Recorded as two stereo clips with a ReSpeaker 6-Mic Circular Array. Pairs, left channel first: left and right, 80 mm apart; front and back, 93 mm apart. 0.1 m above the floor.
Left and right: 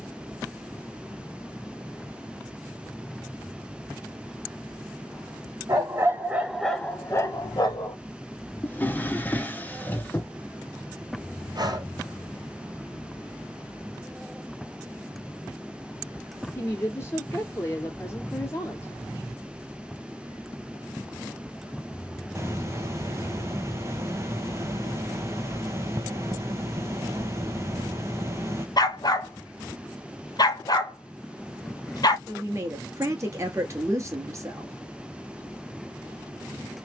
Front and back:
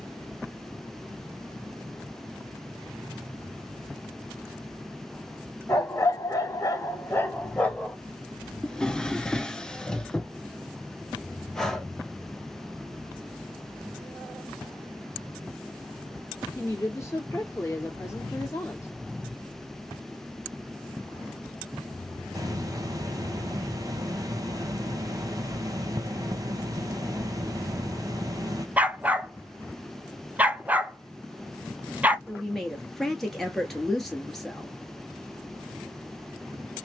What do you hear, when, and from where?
5.7 s a dog barking: 55° right, 0.9 m; by 8.0 s 80° left, 1.1 m
8.6 s a drawer: 70° left, 0.6 m
11.6 s breathing: 85° right, 0.8 m
16.6 s a woman speaking: 45° left, 1.6 m
22.4 s a hiss: 135° right, 0.9 m
28.8 s a dog barking: 110° left, 0.6 m
32.3 s a woman speaking: 85° right, 1.4 m